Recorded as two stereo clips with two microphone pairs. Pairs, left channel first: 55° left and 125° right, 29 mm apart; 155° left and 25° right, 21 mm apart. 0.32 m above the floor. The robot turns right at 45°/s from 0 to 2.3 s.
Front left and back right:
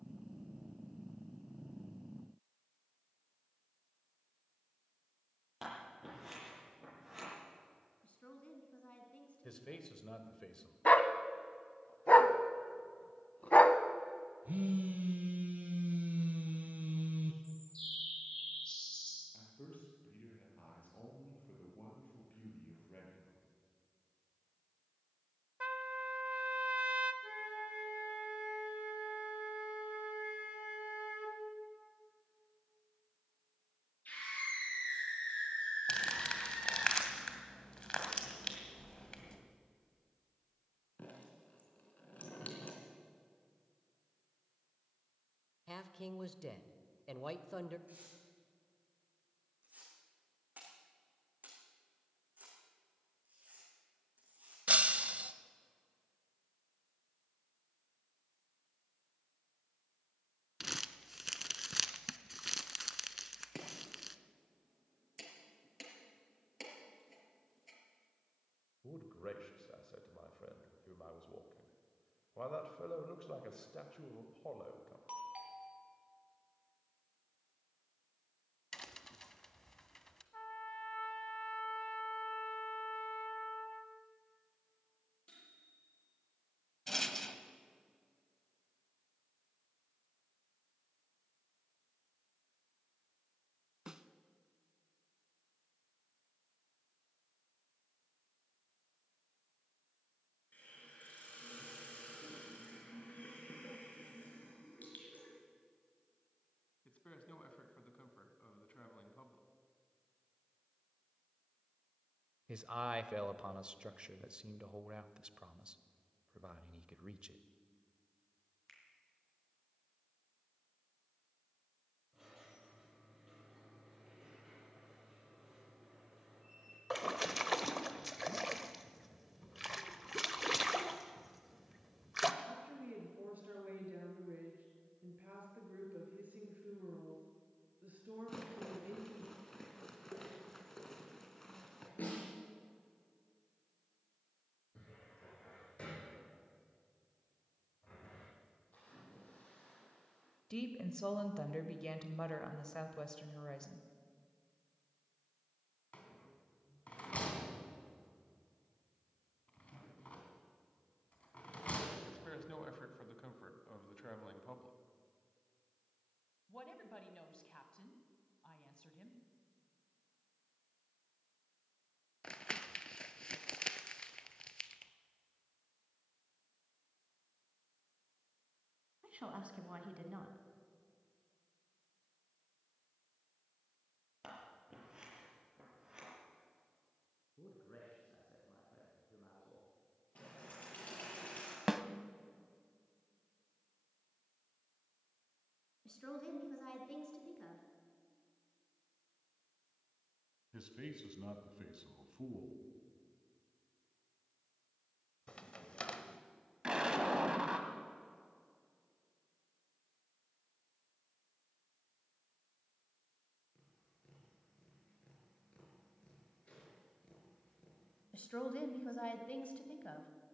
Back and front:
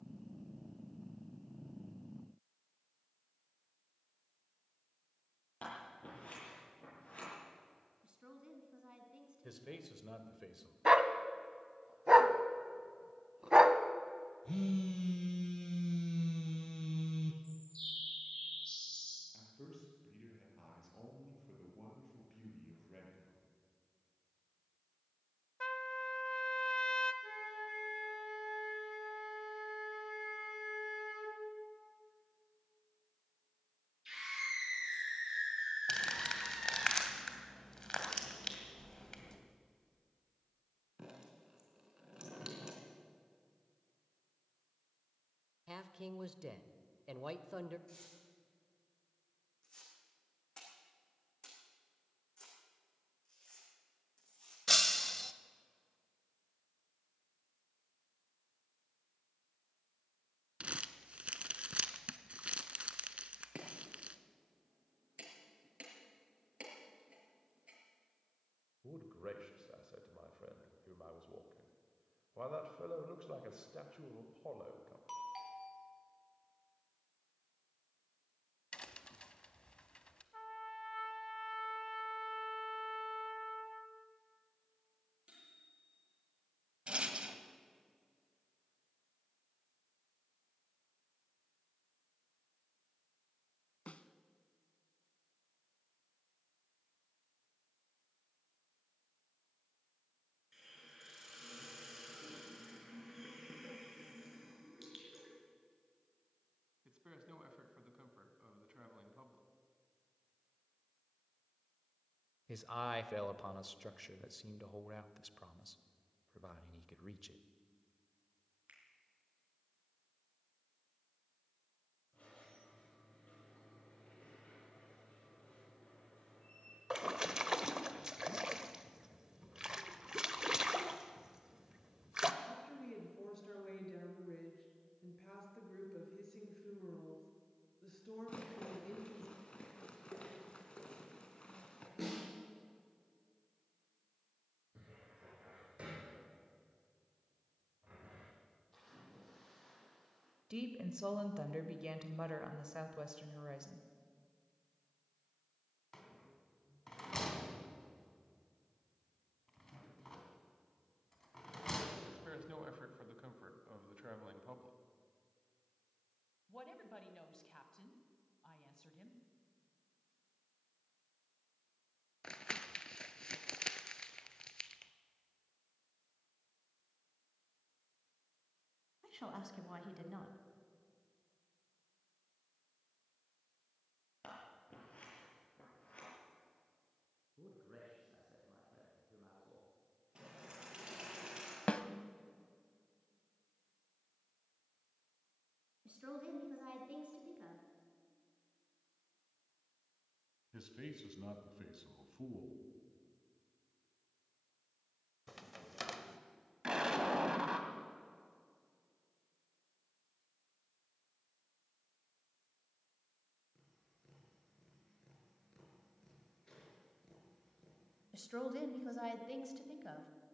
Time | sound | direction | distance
5.6 | scissors | 150° left | 10 m
8.0 | a woman speaking | 20° left | 3 m
9.4 | a man speaking | 30° left | 1.6 m
10.8 | a dog barking | 30° left | 1.1 m
14.4 | a phone buzzing | 145° right | 2 m
17.4 | a bird | 110° left | 9 m
19.3 | a man speaking | 80° left | 6.5 m
25.6 | a trumpet | 160° right | 0.9 m
27.2 | a flute | 95° right | 5 m
34.0 | a scream | 55° left | 9 m
35.9 | crumpling | 105° left | 2.5 m
41.0 | dripping | 35° left | 3.5 m
45.7 | a man speaking | 10° right | 1.0 m
47.9 | tearing paper | 150° right | 5.5 m
54.7 | breaking glass | 125° right | 0.8 m
60.6 | crumpling | 45° right | 0.7 m
63.5 | chopping | 35° right | 4.5 m
68.8 | a man speaking | straight ahead | 1.4 m
75.1 | a doorbell | 95° right | 4 m
78.7 | a crack | 125° left | 1.0 m
80.3 | a trumpet | 65° left | 1.8 m
85.3 | a microwave | 5° left | 8.5 m
86.9 | a rattle | 20° right | 1.5 m
93.9 | a snare drum | 165° left | 0.9 m
100.5 | a hiss | 55° left | 4.5 m
106.8 | a man speaking | 20° left | 2.5 m
112.5 | a man speaking | 110° right | 1.0 m
118.7 | a finger snap | 25° right | 3.5 m
122.1 | a squeak | 155° left | 7.5 m
126.9 | a splash | 45° right | 1.1 m
132.4 | a woman speaking | 135° right | 5 m
138.3 | a rattle | 130° left | 2.5 m
142.0 | a snare drum | 75° left | 6.5 m
144.8 | a cupboard door | 5° left | 6.5 m
148.7 | a splash | 80° left | 9.5 m
150.5 | a woman speaking | 5° left | 1.2 m
155.9 | a rattle | 90° left | 3 m
162.0 | a man speaking | 10° right | 1.9 m
166.5 | a woman speaking | 100° left | 2 m
172.2 | crumpling | 110° left | 0.9 m
179.0 | a woman speaking | 90° right | 2.5 m
184.2 | scissors | 170° left | 6 m
187.4 | a man speaking | 45° left | 3.5 m
190.2 | a bird | 25° left | 8.5 m
191.7 | a snare drum | 155° left | 0.9 m
195.8 | a woman speaking | 10° right | 4 m
200.5 | a man speaking | 75° right | 2 m
205.3 | a crack | 70° left | 1.3 m
206.6 | an explosion | 70° right | 2 m
213.6 | tapping | 100° left | 6.5 m
218.1 | a woman speaking | 70° left | 1.7 m